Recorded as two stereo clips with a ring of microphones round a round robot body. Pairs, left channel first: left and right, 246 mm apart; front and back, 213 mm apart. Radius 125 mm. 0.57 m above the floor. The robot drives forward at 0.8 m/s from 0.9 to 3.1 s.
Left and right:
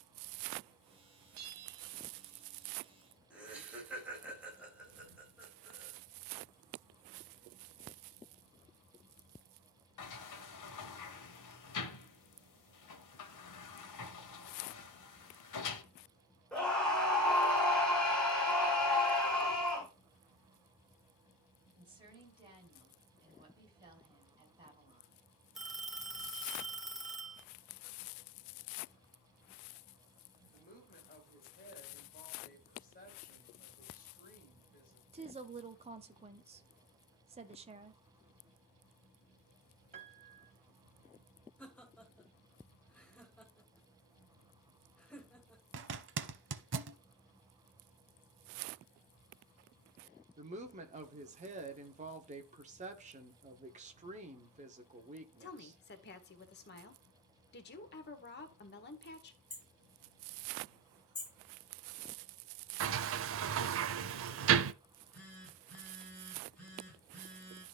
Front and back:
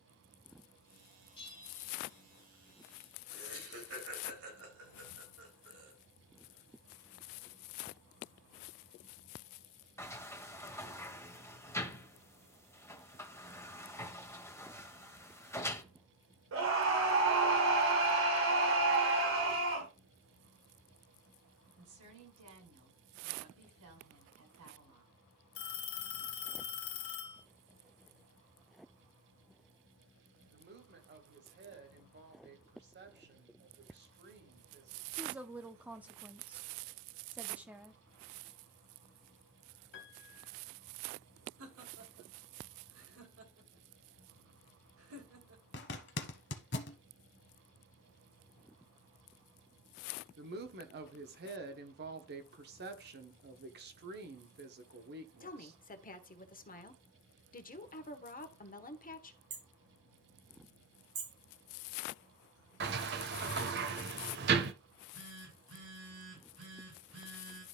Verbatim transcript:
Concerning Daniel, and what befell him at Babylon. The movement of his head involved a perception of extreme physical. He's of little consequence, said the sheriff. The movement of his head involved a perception of extreme physical weakness. Tell me, said Patsy with a smile, did you ever rob a melon patch?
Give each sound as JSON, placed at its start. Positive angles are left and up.
{"t": 1.4, "sound": "a bell", "azimuth_deg": -70, "distance_m": 1.9}
{"t": 3.3, "sound": "laughter", "azimuth_deg": -175, "distance_m": 3.5}
{"t": 10.0, "sound": "a sliding door", "azimuth_deg": 80, "distance_m": 1.4}
{"t": 16.5, "sound": "a scream", "azimuth_deg": 175, "distance_m": 2.0}
{"t": 21.8, "sound": "a woman speaking", "azimuth_deg": -160, "distance_m": 4.0}
{"t": 25.6, "sound": "a phone ringing", "azimuth_deg": 0, "distance_m": 1.2}
{"t": 30.5, "sound": "a woman speaking", "azimuth_deg": 145, "distance_m": 3.0}
{"t": 35.1, "sound": "a woman speaking", "azimuth_deg": -105, "distance_m": 0.7}
{"t": 39.9, "sound": "a piano", "azimuth_deg": -35, "distance_m": 2.0}
{"t": 41.6, "sound": "laughter", "azimuth_deg": 175, "distance_m": 3.0}
{"t": 45.7, "sound": "a zipper", "azimuth_deg": -50, "distance_m": 0.8}
{"t": 50.4, "sound": "a woman speaking", "azimuth_deg": -145, "distance_m": 1.3}
{"t": 55.4, "sound": "a woman speaking", "azimuth_deg": 45, "distance_m": 1.5}
{"t": 59.5, "sound": "hammering", "azimuth_deg": 150, "distance_m": 4.0}
{"t": 62.8, "sound": "a sliding door", "azimuth_deg": -130, "distance_m": 0.5}
{"t": 64.8, "sound": "a phone buzzing", "azimuth_deg": 175, "distance_m": 5.5}